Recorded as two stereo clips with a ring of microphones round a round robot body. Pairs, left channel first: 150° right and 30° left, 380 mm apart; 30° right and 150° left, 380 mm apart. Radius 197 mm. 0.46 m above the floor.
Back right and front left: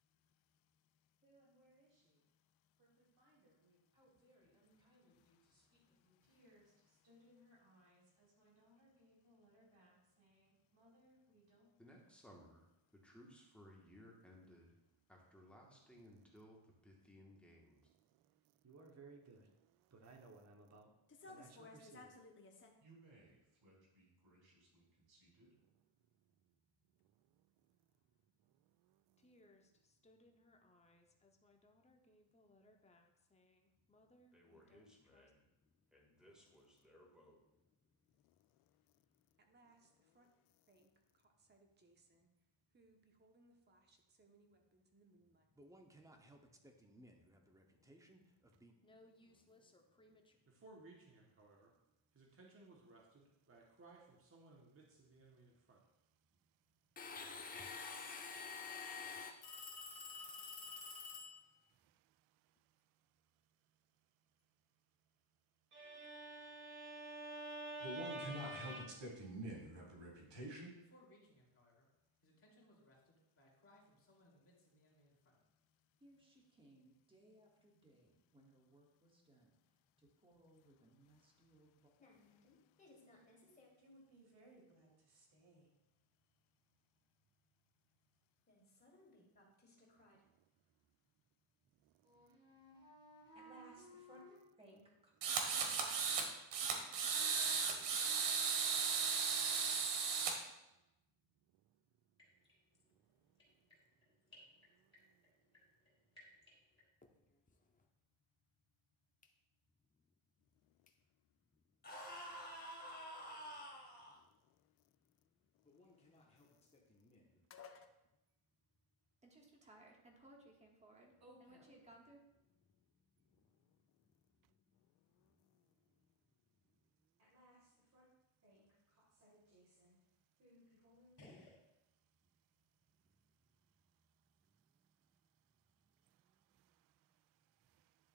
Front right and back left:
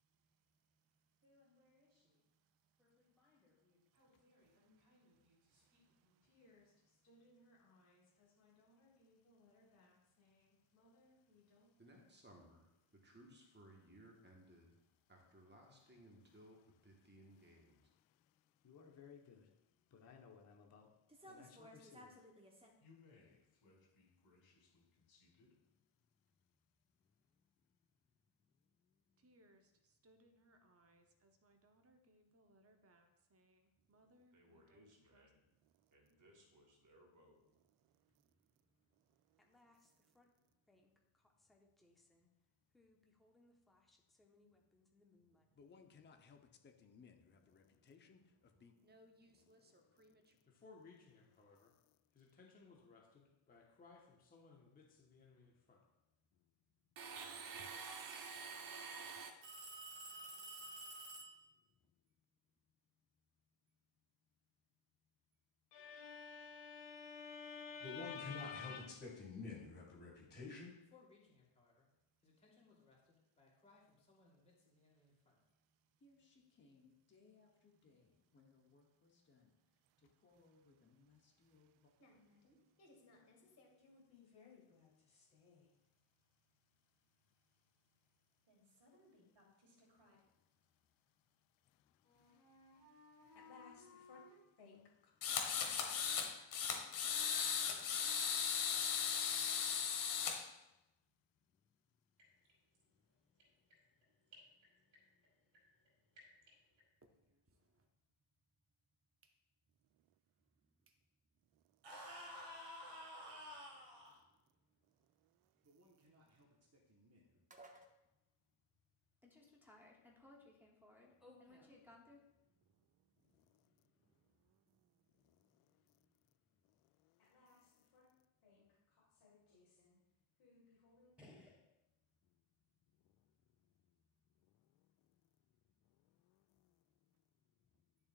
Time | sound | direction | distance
1.2 | a woman speaking | 100° left | 2.5 m
3.9 | a woman speaking | 110° left | 4 m
6.2 | a woman speaking | 20° left | 4.5 m
11.8 | a man speaking | 125° left | 1.2 m
18.6 | a man speaking | straight ahead | 1.1 m
21.1 | a woman speaking | 150° right | 0.9 m
22.8 | a man speaking | 5° left | 5 m
29.2 | a woman speaking | 150° left | 0.8 m
34.3 | a man speaking | 120° left | 1.7 m
39.4 | a woman speaking | 60° left | 1.0 m
45.5 | a man speaking | 40° right | 0.7 m
48.8 | a woman speaking | 150° left | 0.7 m
50.5 | a man speaking | 20° left | 1.1 m
57.0 | a blender | 145° left | 0.7 m
59.4 | a phone ringing | 155° left | 3 m
65.7 | a violin | 30° right | 1.6 m
67.8 | a man speaking | 35° left | 3 m
70.8 | a man speaking | 100° right | 2.5 m
76.0 | a woman speaking | 30° right | 1.4 m
82.0 | a woman speaking | 80° right | 2 m
83.8 | a woman speaking | 45° left | 3 m
88.5 | a woman speaking | 145° left | 2.5 m
92.0 | a flute | 110° left | 3.5 m
93.3 | a woman speaking | 45° right | 2.5 m
95.2 | a drill | 10° left | 1.4 m
102.2 | dripping | 135° left | 4 m
107.0 | a finger snap | 155° left | 0.7 m
111.8 | a scream | 145° left | 2 m
115.6 | a man speaking | 145° left | 1.1 m
117.5 | dishes clattering | 155° right | 0.6 m
119.2 | a woman speaking | 75° left | 1.3 m
121.2 | a woman speaking | 60° left | 3.5 m
127.2 | a woman speaking | 15° right | 2.5 m
131.2 | a gunshot | 125° right | 2.5 m